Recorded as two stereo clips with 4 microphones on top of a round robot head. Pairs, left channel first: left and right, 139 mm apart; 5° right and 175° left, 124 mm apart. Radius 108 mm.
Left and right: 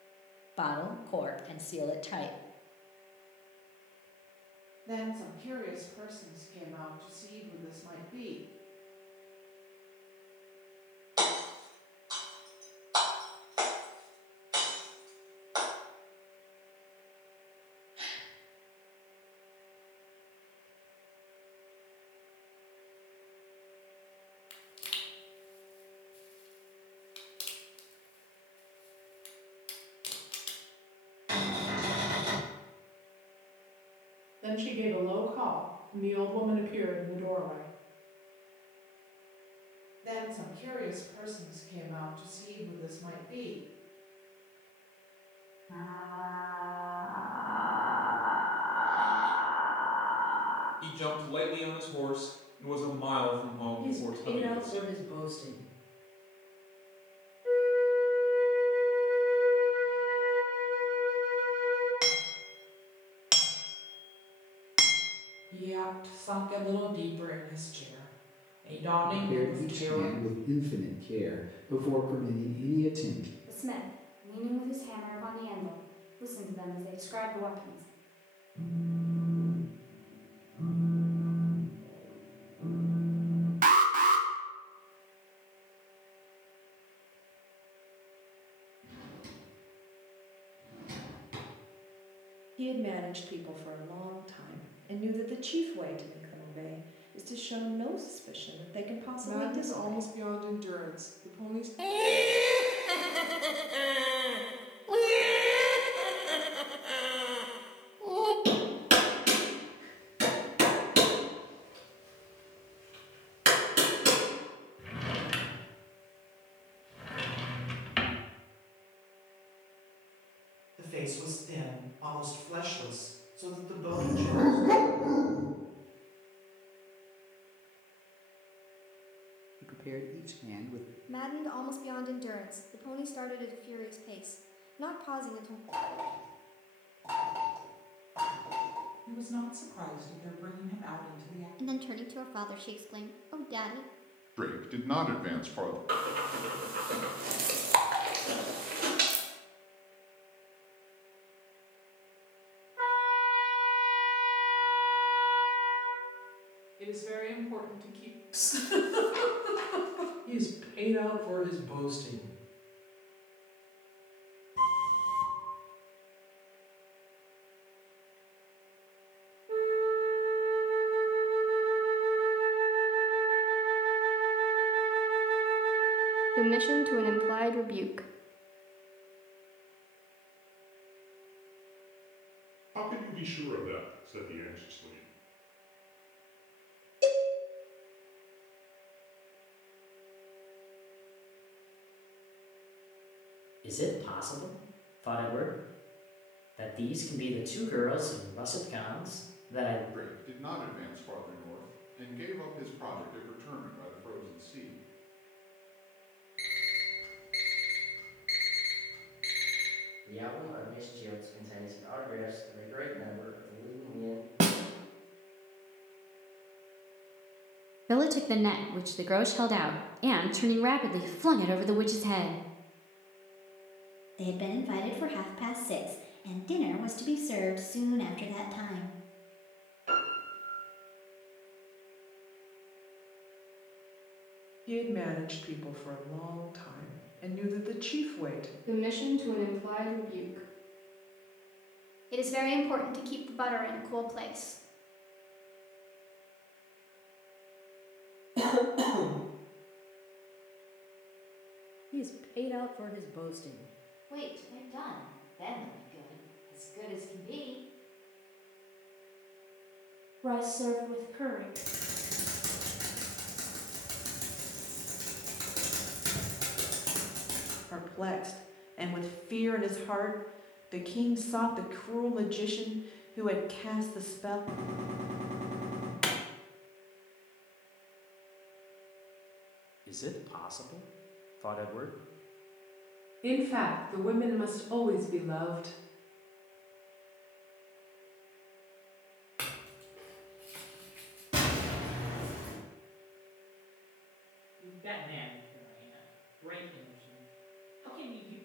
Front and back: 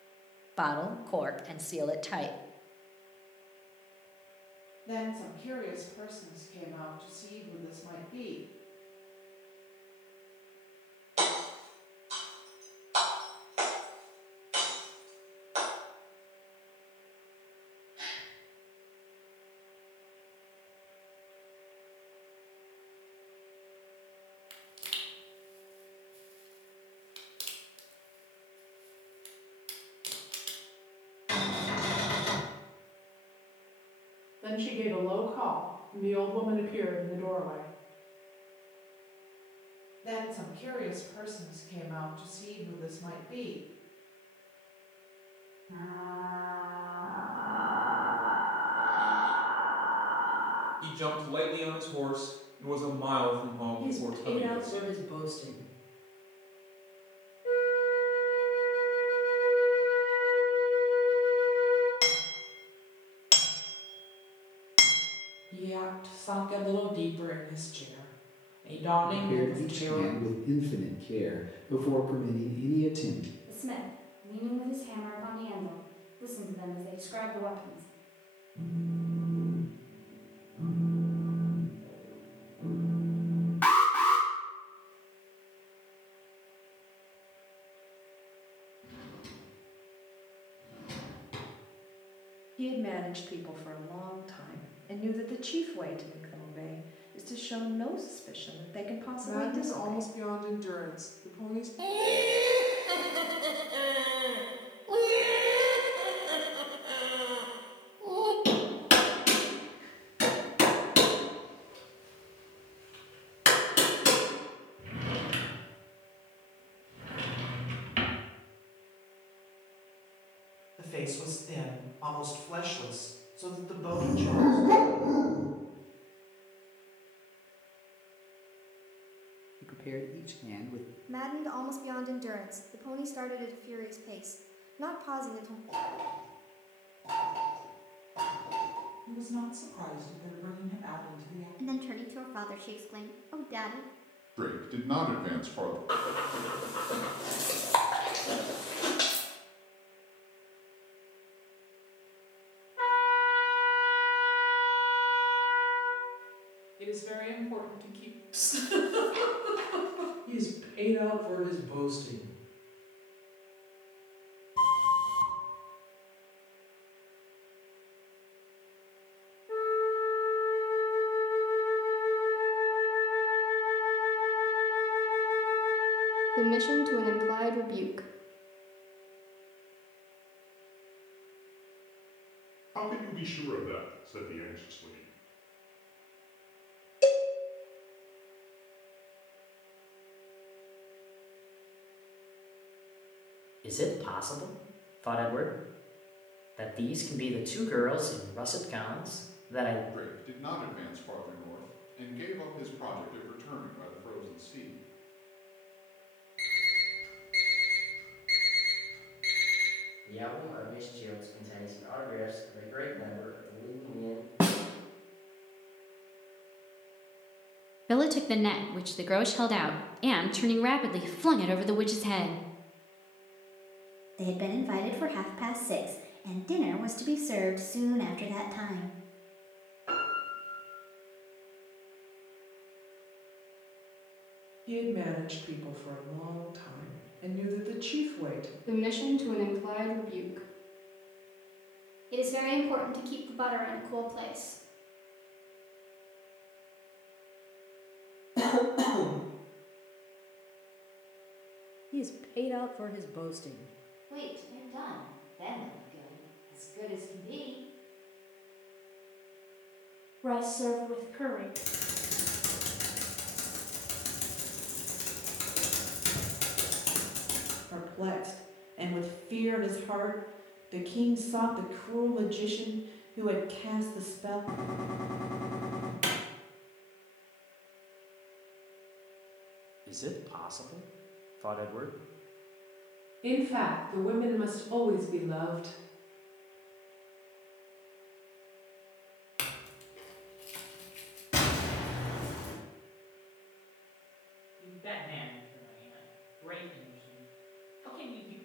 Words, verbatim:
Bottle, cork, and seal it tight. Then some curious persons came out to see who this might be. Then she gave a low call, and the old woman appeared in the doorway. Then some curious persons came out to see who this might be. He jumped lightly on his horse and was a mile from home his before telling us. His his boasting. Yacht sunk a little deeper in his chair. A dawning prepared each hand with infinite care before permitting any attempt. The smith, leaning with his hammer upon the anvil, listened to them as they described the weapons. He had managed people for a long time and knew that the chief way to make them obey is to show no suspicion that they can possibly disobey. That is almost beyond endurance. The ponies... The face was thin, almost fleshless, so that the bony joints... He prepared each hand with... Maddened almost beyond endurance, the pony started at a furious pace, not pausing until... He was not surprised at their bringing him out into the act. And then turning to her father, she exclaimed, "Oh, Daddy." Drake did not advance farther. It is very important to keep... He is paid out for his boasting. Submission to an implied rebuke. How can you be sure of that? Said the anxious lady. Is it possible, thought Edward, that these can be the two girls in russet gowns that I... Drake did not advance farther north and gave up his project of returning by the frozen sea. The album of Miss Jones contains the autographs of a great number of leading men. Bella took the net which the Groche held out and, turning rapidly, flung it over the witch's head. They had been invited for half past six, and dinner was to be served soon after that time. He had managed people for a long time, and knew that the chief way to... Submission to an implied rebuke. It is very important to keep the butter in a cool place. He is paid out for his boasting. Wait, they're done. Then they'll be good. As good as can be. Rice served with curry. Perplexed, and with fear in his heart, the king sought the cruel magician who had cast the spell. Is it possible? Thought Edward. In fact, the women must always be loved. That man, great.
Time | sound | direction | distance
0.6 | a woman speaking | 90° left | 0.7 m
4.9 | a woman speaking | 30° right | 1.0 m
11.2 | hammering | 150° right | 2.5 m
18.0 | a gasp | 130° right | 1.4 m
24.5 | a pop | 140° left | 1.4 m
31.3 | a cupboard door | 35° right | 3 m
34.4 | a woman speaking | 105° right | 2 m
40.0 | a woman speaking | 60° right | 3 m
45.7 | frying | 170° left | 3.5 m
50.8 | a man speaking | 135° left | 1.5 m
53.8 | a woman speaking | 15° left | 2.5 m
57.5 | a flute | straight ahead | 0.6 m
59.4 | a flute | 115° right | 1.8 m
62.0 | hammering | 5° right | 1.6 m
65.5 | a woman speaking | 45° right | 2.5 m
69.0 | a man speaking | 20° right | 2 m
73.5 | a woman speaking | 150° right | 1.8 m
78.5 | a phone buzzing | 155° right | 2.5 m
83.6 | an alarm | 80° right | 0.8 m
88.8 | a drawer | 60° right | 2 m
92.6 | a woman speaking | 85° right | 1.1 m
99.2 | a woman speaking | 60° right | 1.0 m
101.8 | laughter | 170° right | 0.7 m
108.5 | hammering | 45° right | 3.5 m
114.8 | a drawer | straight behind | 1.5 m
120.8 | a man speaking | 75° right | 2.5 m
123.9 | a dog barking | 175° left | 3 m
129.6 | a man speaking | 50° right | 0.7 m
131.1 | a woman speaking | 125° left | 0.8 m
135.7 | knocking | 160° right | 3.5 m
139.1 | a woman speaking | 170° right | 3 m
141.6 | a woman speaking | 120° right | 0.7 m
144.4 | a man speaking | 165° right | 1.1 m
145.9 | breathing | 70° right | 0.8 m
152.8 | a trumpet | 25° right | 1.6 m
156.8 | a woman speaking | straight ahead | 1.6 m
158.3 | a giggle | 155° left | 1.5 m
160.3 | a woman speaking | 170° right | 3.5 m
164.6 | a flute | 45° left | 0.7 m
169.5 | a flute | 65° right | 0.5 m
176.4 | a woman speaking | 160° right | 0.6 m
182.8 | a man speaking | 60° right | 1.5 m
187.0 | a cowbell | 30° right | 3 m
193.6 | a man speaking | 70° left | 1.4 m
199.9 | a man speaking | 15° right | 1.7 m
206.4 | an alarm clock | 165° right | 2 m
210.1 | a man speaking | 25° right | 3 m
214.4 | a snare drum | 105° right | 0.6 m
217.9 | a woman speaking | 85° right | 0.6 m
224.2 | a woman speaking | 115° left | 1.0 m
229.9 | a piano | 110° right | 2.5 m
234.7 | a woman speaking | 170° left | 1.7 m
238.7 | a woman speaking | 60° right | 3 m
242.1 | a woman speaking | 175° left | 1.8 m
248.4 | a cough | 55° right | 1.1 m
251.9 | a woman speaking | 35° left | 0.6 m
254.1 | a woman speaking | 145° left | 1.9 m
260.2 | a woman speaking | 80° right | 1.2 m
261.6 | typing on a keyboard | 25° right | 1.1 m
267.7 | a woman speaking | 175° left | 1.3 m
274.5 | a gunshot | 70° right | 1.5 m
276.0 | a clap | 175° left | 1.4 m
279.9 | a man speaking | 135° left | 0.9 m
283.2 | a woman speaking | 160° right | 1.4 m
289.4 | a clink | 15° right | 1.0 m
291.3 | an explosion | 30° right | 3 m
294.6 | a man speaking | 55° right | 2.5 m